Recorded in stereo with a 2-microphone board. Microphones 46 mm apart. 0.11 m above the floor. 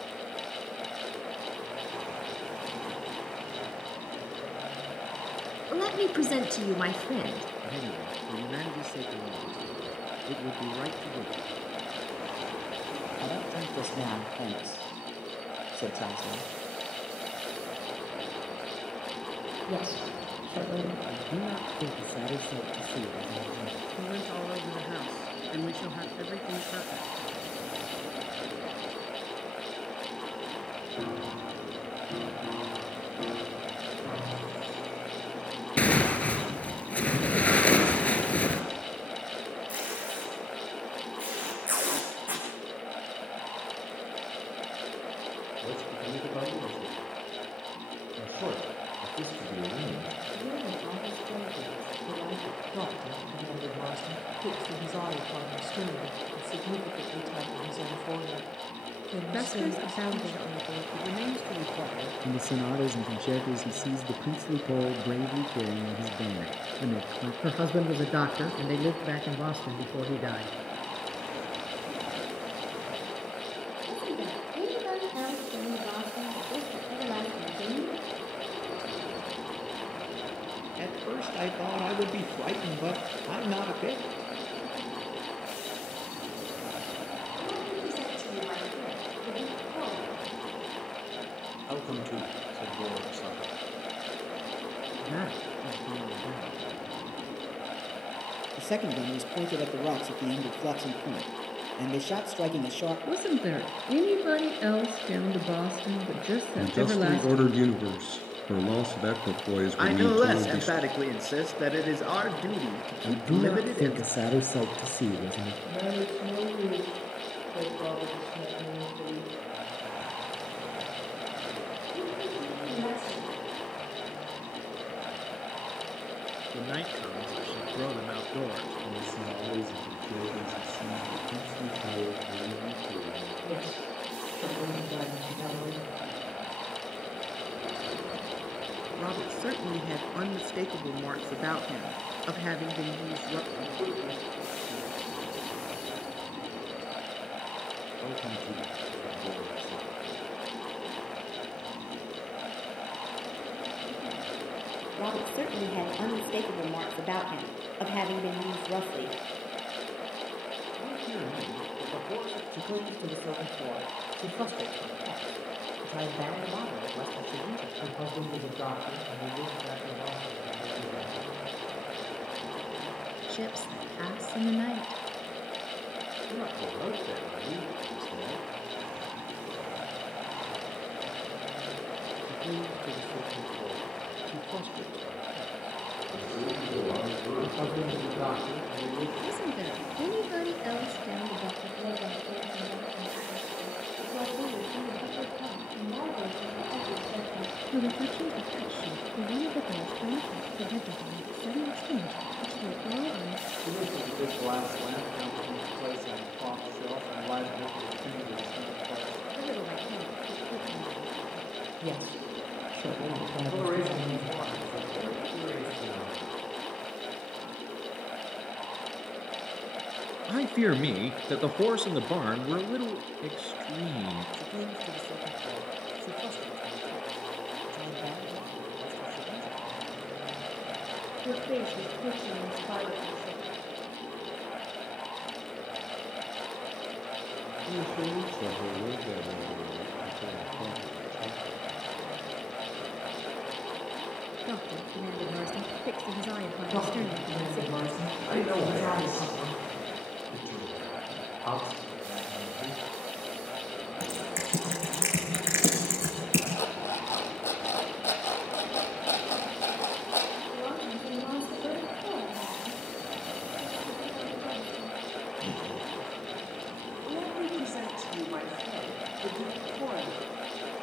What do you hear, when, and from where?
5.7 s a woman speaking: 20° left (ahead or behind), 1.4 m
7.6 s a man speaking: 20° right (ahead or behind), 1.1 m
13.2 s a man speaking: 70° left (ahead or behind), 3.5 m
19.7 s a woman speaking: 25° right (ahead or behind), 5 m
21.1 s a man speaking: 35° left (ahead or behind), 1.5 m
24.0 s a man speaking: 20° left (ahead or behind), 1.1 m
31.0 s a piano: 15° left (ahead or behind), 6 m
35.8 s tearing paper: 30° left (ahead or behind), 2.5 m
39.7 s tape being pulled: 40° right (ahead or behind), 7 m
45.6 s a man speaking: 70° left (ahead or behind), 5.5 m
48.2 s a man speaking: 50° right (ahead or behind), 5.5 m
50.3 s a woman speaking: 50° right (ahead or behind), 4 m
52.7 s a woman speaking: centre (ahead or behind), 4 m
59.3 s a woman speaking: 20° left (ahead or behind), 1.6 m
60.9 s a man speaking: 30° right (ahead or behind), 2 m
62.2 s a man speaking: 20° right (ahead or behind), 1.1 m
67.4 s a man speaking: 30° right (ahead or behind), 1.2 m
73.9 s a woman speaking: 30° right (ahead or behind), 4.5 m
80.8 s a man speaking: 25° right (ahead or behind), 2 m
87.4 s a woman speaking: 15° left (ahead or behind), 7 m
91.7 s a man speaking: centre (ahead or behind), 4 m
95.0 s a woman speaking: 25° left (ahead or behind), 1.1 m
98.6 s a man speaking: centre (ahead or behind), 2.0 m
103.1 s a woman speaking: 30° right (ahead or behind), 1.6 m
106.6 s a man speaking: 15° left (ahead or behind), 1.3 m
109.8 s a man speaking: centre (ahead or behind), 1.3 m
113.0 s a man speaking: 50° left (ahead or behind), 1.5 m
115.7 s a woman speaking: 15° left (ahead or behind), 4 m
121.9 s a woman speaking: 75° left (ahead or behind), 9.5 m
126.5 s a man speaking: 20° right (ahead or behind), 1.1 m
128.8 s a man speaking: 65° right (ahead or behind), 5.5 m
133.4 s a woman speaking: 15° left (ahead or behind), 7.5 m
139.0 s a woman speaking: 25° right (ahead or behind), 1.1 m
143.5 s a man speaking: 75° right (ahead or behind), 6.5 m
148.0 s a man speaking: 55° left (ahead or behind), 2.5 m
155.0 s a woman speaking: 40° left (ahead or behind), 2.5 m
160.8 s a man speaking: 35° left (ahead or behind), 4 m
162.5 s a man speaking: 50° right (ahead or behind), 5 m
167.8 s a man speaking: 50° left (ahead or behind), 4 m
173.3 s a woman speaking: 15° left (ahead or behind), 1.5 m
176.3 s a man speaking: 10° right (ahead or behind), 4.5 m
182.2 s a man speaking: 35° right (ahead or behind), 3 m
186.1 s a man speaking: 35° left (ahead or behind), 7 m
187.4 s a man speaking: 20° right (ahead or behind), 4.5 m
189.2 s a woman speaking: 5° right (ahead or behind), 1.9 m
191.6 s a woman speaking: 70° right (ahead or behind), 4.5 m
197.7 s a woman speaking: 25° left (ahead or behind), 1.2 m
203.6 s a man speaking: 70° right (ahead or behind), 5 m
209.4 s a woman speaking: 45° left (ahead or behind), 2.5 m
211.8 s a woman speaking: 50° right (ahead or behind), 3 m
213.4 s a man speaking: 50° left (ahead or behind), 7 m
220.3 s a man speaking: 20° right (ahead or behind), 1.2 m
224.3 s a man speaking: 65° right (ahead or behind), 3 m
231.2 s a woman speaking: 20° right (ahead or behind), 3 m
237.7 s a man speaking: 15° left (ahead or behind), 2.5 m
244.5 s a woman speaking: 20° right (ahead or behind), 2.0 m
246.7 s a woman speaking: 75° left (ahead or behind), 9 m
248.2 s a man speaking: 55° left (ahead or behind), 6.5 m
254.0 s typing on a keyboard: 80° right, 5 m
256.5 s an alarm clock: 70° left (ahead or behind), 2.5 m
260.4 s a woman speaking: 45° left (ahead or behind), 5 m
265.4 s laughter: 30° left (ahead or behind), 2.5 m
267.1 s a woman speaking: 80° right, 7 m